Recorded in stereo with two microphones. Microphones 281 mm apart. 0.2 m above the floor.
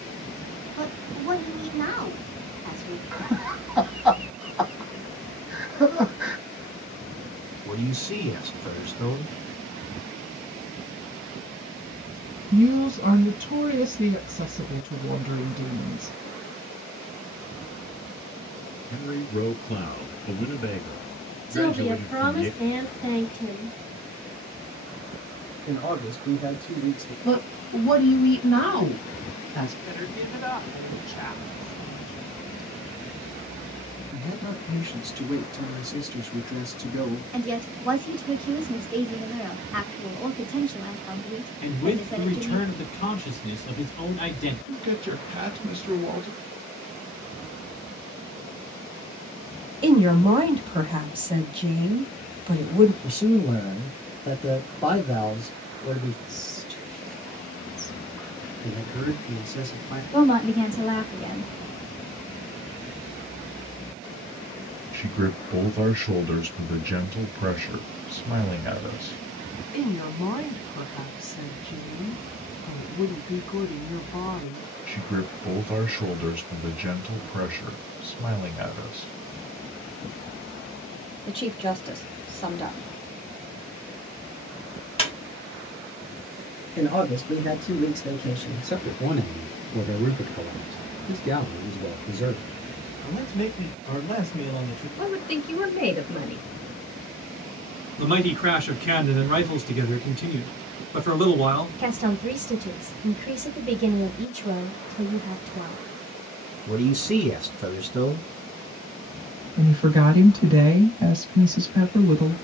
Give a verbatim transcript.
But what do you eat now? Asked Ricky. What do you see? Asked Featherstone. Mules are notoriously accessible to wandering demons. Henry Rowe Cloud, a Winnebago. Sylvia promised and thanked him. In August, we had two weeks to... But what do you eat now? Asked Better give it up, old chap. I had not patience to wait till my sisters were dressed to go. And yet, was he to accuse Miss Daisy Minero, actual or potential Antoine Duit? And with the return of the consciousness of his own identity. Get your hat, Mister Walter. In your mind, perhaps, said Jane, but it wouldn't. We soon learned that the bivalves were to be streetlights. They had heard the incessant clang. Wilmot began to laugh again. She gripped both our shoulders with a gentle pressure, smiling at us. In your mind, perhaps, said Jane, but it wouldn't be good in your body. She gripped both our shoulders with a gentle pressure, smiling at us. The Chief Justice summed up. In August, we had two weeks' vacation. Except at one end, where the roof had collapsed. This gallery was well preserved. Now let's make our last meal on the trip. One would think you were made of money. The mighty crash of cannon and rifles together continued. But for a little while... Cast on three stitches. Increase at the beginning of each row till you have twelve. What do you see? Asked Featherstone. And you forgot him today? Asked Missus Pepperwhittle.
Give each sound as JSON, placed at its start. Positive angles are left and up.
{"t": 0.8, "sound": "a woman speaking", "side_deg": 15, "distance_m": 1.5}
{"t": 3.1, "sound": "laughter", "side_deg": -5, "distance_m": 1.0}
{"t": 7.6, "sound": "a man speaking", "side_deg": 10, "distance_m": 2.0}
{"t": 12.5, "sound": "a woman speaking", "side_deg": -30, "distance_m": 1.5}
{"t": 18.9, "sound": "a man speaking", "side_deg": 30, "distance_m": 1.2}
{"t": 21.5, "sound": "a woman speaking", "side_deg": 10, "distance_m": 1.8}
{"t": 25.7, "sound": "a man speaking", "side_deg": 15, "distance_m": 1.4}
{"t": 27.2, "sound": "a woman speaking", "side_deg": 10, "distance_m": 1.7}
{"t": 29.8, "sound": "a woman speaking", "side_deg": 15, "distance_m": 1.6}
{"t": 34.1, "sound": "a man speaking", "side_deg": -15, "distance_m": 1.4}
{"t": 37.3, "sound": "a woman speaking", "side_deg": 5, "distance_m": 1.0}
{"t": 41.6, "sound": "a man speaking", "side_deg": 25, "distance_m": 1.8}
{"t": 44.6, "sound": "a man speaking", "side_deg": -20, "distance_m": 1.3}
{"t": 49.8, "sound": "a woman speaking", "side_deg": -20, "distance_m": 1.1}
{"t": 53.0, "sound": "a man speaking", "side_deg": 20, "distance_m": 1.6}
{"t": 56.3, "sound": "whispering", "side_deg": 0, "distance_m": 1.1}
{"t": 58.6, "sound": "a man speaking", "side_deg": 40, "distance_m": 1.9}
{"t": 60.1, "sound": "a woman speaking", "side_deg": 20, "distance_m": 1.7}
{"t": 64.9, "sound": "a man speaking", "side_deg": -10, "distance_m": 1.1}
{"t": 69.7, "sound": "a woman speaking", "side_deg": 20, "distance_m": 1.3}
{"t": 74.9, "sound": "a man speaking", "side_deg": -5, "distance_m": 1.3}
{"t": 81.3, "sound": "a woman speaking", "side_deg": 20, "distance_m": 1.2}
{"t": 85.0, "sound": "a squeak", "side_deg": 20, "distance_m": 1.1}
{"t": 86.8, "sound": "a man speaking", "side_deg": 40, "distance_m": 2.0}
{"t": 88.5, "sound": "a man speaking", "side_deg": 30, "distance_m": 1.3}
{"t": 93.0, "sound": "a man speaking", "side_deg": 25, "distance_m": 2.0}
{"t": 95.0, "sound": "a woman speaking", "side_deg": 45, "distance_m": 2.0}
{"t": 98.0, "sound": "a man speaking", "side_deg": 35, "distance_m": 2.0}
{"t": 101.8, "sound": "a woman speaking", "side_deg": -25, "distance_m": 1.2}
{"t": 106.7, "sound": "a man speaking", "side_deg": -25, "distance_m": 1.3}
{"t": 109.6, "sound": "a woman speaking", "side_deg": -15, "distance_m": 1.4}